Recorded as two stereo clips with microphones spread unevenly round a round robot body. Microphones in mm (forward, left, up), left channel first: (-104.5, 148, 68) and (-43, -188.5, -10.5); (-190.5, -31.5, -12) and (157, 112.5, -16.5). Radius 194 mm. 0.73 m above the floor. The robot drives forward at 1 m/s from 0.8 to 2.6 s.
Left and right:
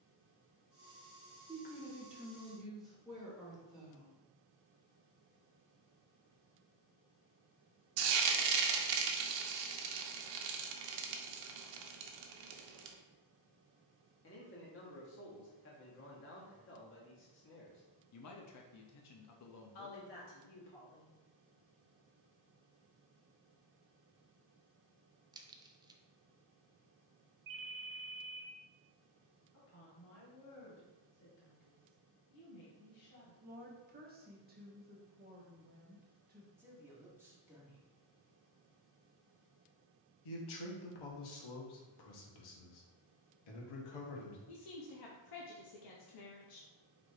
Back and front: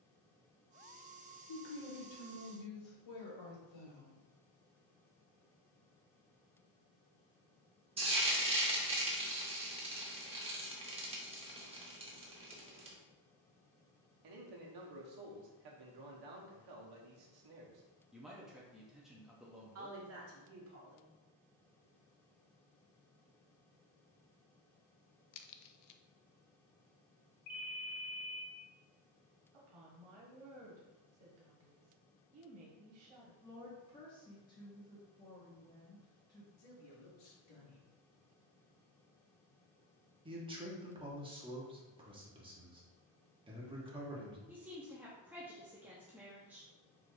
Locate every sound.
1.5 s a woman speaking: 150° right, 1.3 m; by 4.1 s 165° right, 2 m
8.0 s frying: 55° right, 0.6 m
14.2 s a man speaking: 40° left, 1.1 m
18.1 s a man speaking: 110° left, 0.6 m
19.8 s a woman speaking: 75° left, 1.5 m
25.3 s a crack: 155° right, 0.5 m
27.5 s a ringtone: 110° right, 1.3 m
29.5 s a woman speaking: 35° left, 1.4 m
33.4 s a woman speaking: 85° right, 1.0 m
36.6 s a man speaking: 155° right, 1.8 m
40.2 s a man speaking: 95° left, 1.1 m
44.5 s a woman speaking: 105° left, 0.8 m